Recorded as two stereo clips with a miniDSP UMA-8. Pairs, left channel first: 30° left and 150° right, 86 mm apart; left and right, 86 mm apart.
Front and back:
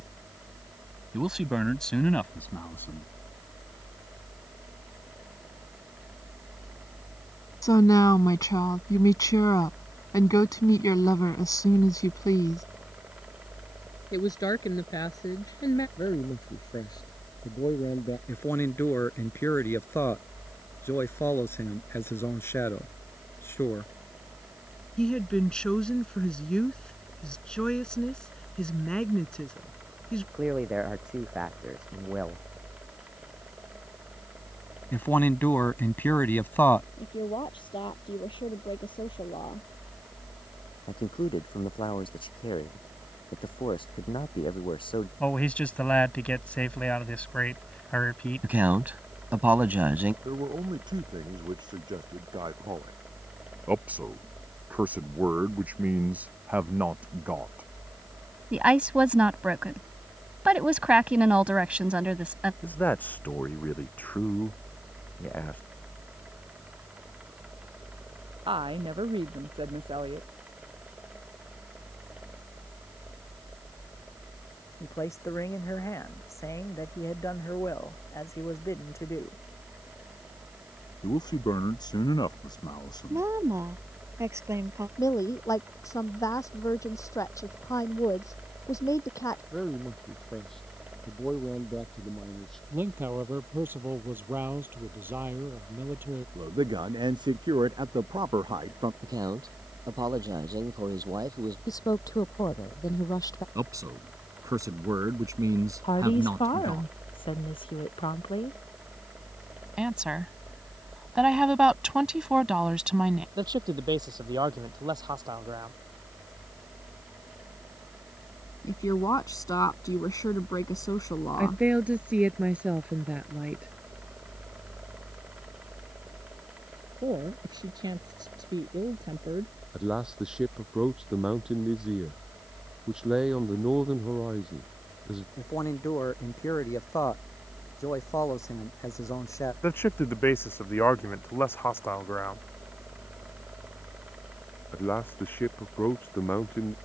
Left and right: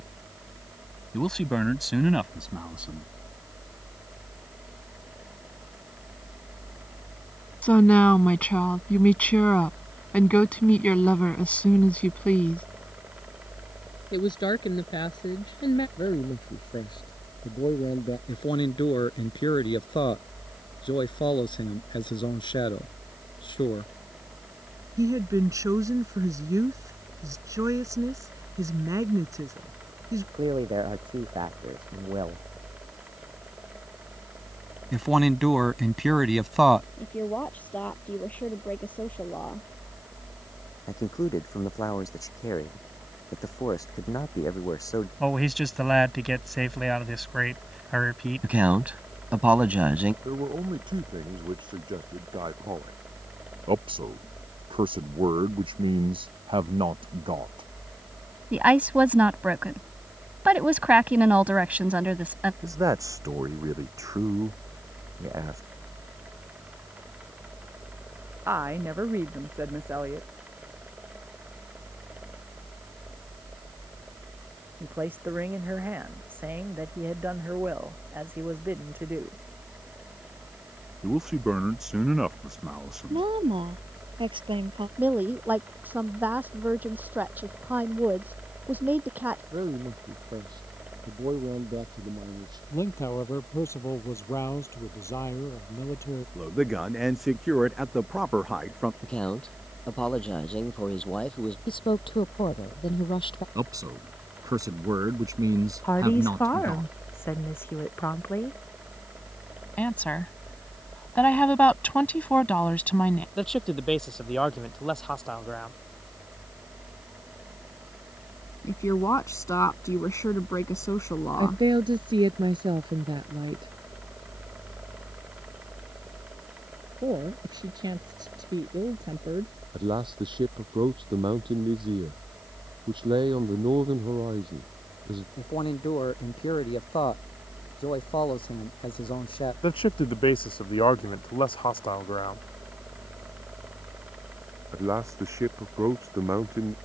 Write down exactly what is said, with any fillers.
You will see Bernard soon enough, Miss Malleson. So now, my child, you may cheer up, and go to meet your lover as soon as you please. It was dark in the passage, and Matt very much refreshed. The boy ran back. If one endure in purity of thought, joy follows him as his own shadow. Sure. He had been chosen for his youth, his joyousness, his magnetism. His... Clearly there are two factors in will. If one endure in purity of thought. If your watch stopped, you were sure to break a social law. I concluded from the flowers that she carried that the forest could not be everywhere so... Oh, he's just the lad to get safely out of this scrape, I repeat. The Count, apologizing. There were only two things which suggested Guy Pollock. Upso, cursed word which means have not got. The ice was not broken, but it was cracking in all directions under this... Uh, Is that story really true? He asked. I never read them, said Miss Elliot. He placed the ring in her hand, saying that he had done her will, as he was bidden to do. You will see Bernard soon enough, Miss Malleson. Mama, exclaimed Pop. Millie, like some vast virgin stretch of pine woods, was made to catch... Very much refreshed. The boy ran back to the miners. At length, however, Percival was roused to a desire of military... Load the gun and secure it at the proper height from... The Count, apologizing for his wife, who was... He spoke to a porter, then he rushed back... Upso, cursed word, which means Hardy's have not farm, got, said Miss Hewitt promptly. Answer, that I have about twenty-four dollars to my name. That shifted the basis of the argument to less hostile ground. If your watch stopped, you were sure to break a social law. I failed to see it myself in that light. Or, if she chanced to be ill-tempered... At last the ship approached the mountain Lysia, which lay on the northern horizon. If one endure in purity of thought, joy follows him as his own shadow. That shifted the basis of the argument to less hostile ground. At last the ship approached the mountain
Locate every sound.
1.1 s a man speaking: 150° left; by 3.1 s 20° right
7.6 s a woman speaking: 20° left
14.1 s a woman speaking: 70° left
16.0 s a man speaking: 65° left
18.3 s a man speaking: 90° left
25.0 s a woman speaking: 50° right
30.3 s a man speaking: 70° right
34.9 s a man speaking: 5° right
37.0 s a woman speaking: 15° left
40.9 s a man speaking: 40° left
45.2 s a man speaking: straight ahead
48.4 s a man speaking: 130° right
50.2 s a man speaking: 120° right
53.7 s a man speaking: 75° right
58.5 s a woman speaking: 110° right
62.6 s a man speaking: 40° right
68.5 s a woman speaking: 150° right
74.8 s a man speaking: 25° right
81.0 s a man speaking: 5° right
83.1 s a woman speaking: 95° right
85.0 s a woman speaking: 20° right
89.5 s a man speaking: 55° right
92.7 s a man speaking: 145° left
96.3 s a man speaking: straight behind
99.0 s a man speaking: 170° left
101.7 s a woman speaking: 75° left
103.5 s a man speaking: 120° right
105.8 s a woman speaking: 25° left
109.8 s a woman speaking: 140° left
113.4 s a man speaking: 175° left
118.6 s a woman speaking: 50° left
121.4 s a woman speaking: 75° right
127.0 s a woman speaking: 120° right
129.7 s a man speaking: 70° right
135.4 s a man speaking: 85° left
139.6 s a man speaking: 95° left
144.7 s a man speaking: 35° right